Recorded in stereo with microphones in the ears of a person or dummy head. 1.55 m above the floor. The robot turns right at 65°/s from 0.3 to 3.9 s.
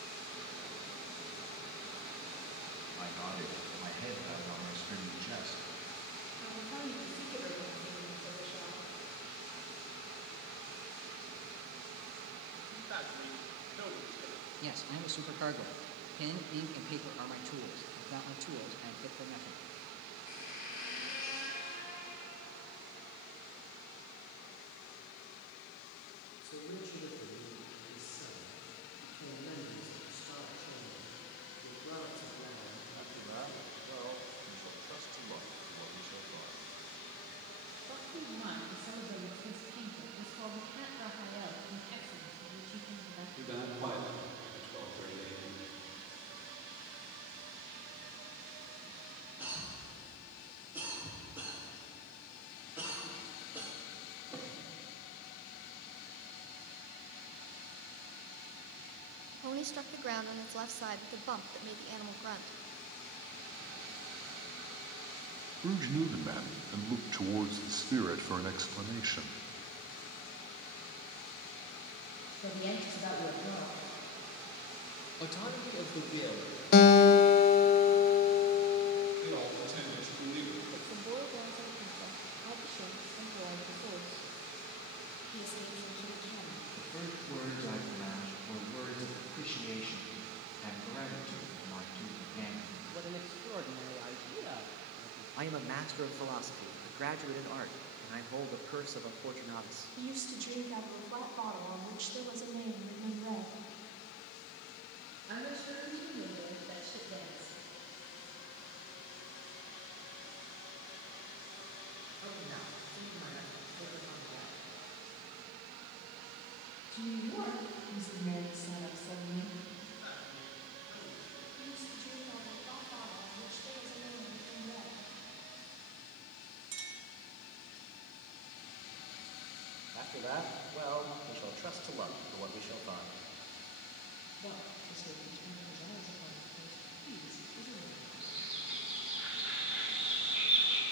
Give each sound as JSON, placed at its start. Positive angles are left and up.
{"t": 2.9, "sound": "a man speaking", "azimuth_deg": 170, "distance_m": 1.8}
{"t": 6.4, "sound": "a woman speaking", "side_deg": 5, "distance_m": 3.0}
{"t": 12.7, "sound": "a man speaking", "side_deg": -75, "distance_m": 1.5}
{"t": 14.6, "sound": "a man speaking", "side_deg": -70, "distance_m": 0.8}
{"t": 20.3, "sound": "a squeak", "side_deg": 50, "distance_m": 3.0}
{"t": 26.4, "sound": "a man speaking", "side_deg": 80, "distance_m": 1.6}
{"t": 32.9, "sound": "a man speaking", "side_deg": -85, "distance_m": 1.3}
{"t": 37.9, "sound": "a woman speaking", "side_deg": -35, "distance_m": 1.2}
{"t": 43.4, "sound": "a man speaking", "side_deg": -35, "distance_m": 3.5}
{"t": 49.4, "sound": "a cough", "side_deg": -5, "distance_m": 3.5}
{"t": 54.3, "sound": "a thud", "side_deg": -15, "distance_m": 1.8}
{"t": 59.3, "sound": "a woman speaking", "side_deg": -65, "distance_m": 0.6}
{"t": 65.6, "sound": "a man speaking", "side_deg": -25, "distance_m": 0.5}
{"t": 72.4, "sound": "a woman speaking", "side_deg": 55, "distance_m": 1.4}
{"t": 75.2, "sound": "a man speaking", "side_deg": 30, "distance_m": 1.4}
{"t": 76.7, "sound": "a guitar", "side_deg": 55, "distance_m": 0.8}
{"t": 79.2, "sound": "a man speaking", "side_deg": -60, "distance_m": 3.0}
{"t": 80.7, "sound": "a woman speaking", "side_deg": -35, "distance_m": 0.8}
{"t": 85.3, "sound": "a woman speaking", "side_deg": 40, "distance_m": 1.8}
{"t": 86.7, "sound": "a man speaking", "side_deg": 15, "distance_m": 1.7}
{"t": 92.9, "sound": "a man speaking", "side_deg": -15, "distance_m": 0.7}
{"t": 95.4, "sound": "a man speaking", "side_deg": -65, "distance_m": 0.7}
{"t": 100.0, "sound": "a woman speaking", "side_deg": -75, "distance_m": 1.5}
{"t": 105.3, "sound": "a woman speaking", "side_deg": -65, "distance_m": 1.9}
{"t": 112.2, "sound": "a man speaking", "side_deg": -65, "distance_m": 1.8}
{"t": 116.9, "sound": "a woman speaking", "side_deg": 20, "distance_m": 2.5}
{"t": 119.8, "sound": "a man speaking", "side_deg": 80, "distance_m": 3.5}
{"t": 121.6, "sound": "a woman speaking", "side_deg": -10, "distance_m": 3.5}
{"t": 126.7, "sound": "a clink", "side_deg": -25, "distance_m": 1.6}
{"t": 129.9, "sound": "a man speaking", "side_deg": -45, "distance_m": 1.3}
{"t": 134.4, "sound": "a woman speaking", "side_deg": 50, "distance_m": 1.6}
{"t": 138.2, "sound": "a bird", "side_deg": 0, "distance_m": 3.5}